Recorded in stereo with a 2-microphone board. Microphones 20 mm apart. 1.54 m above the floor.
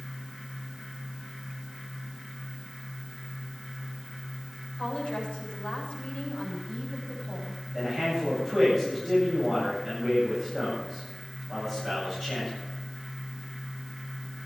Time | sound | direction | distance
4.8 | a woman speaking | 80° left | 10 m
7.7 | a man speaking | 10° left (ahead or behind) | 9.5 m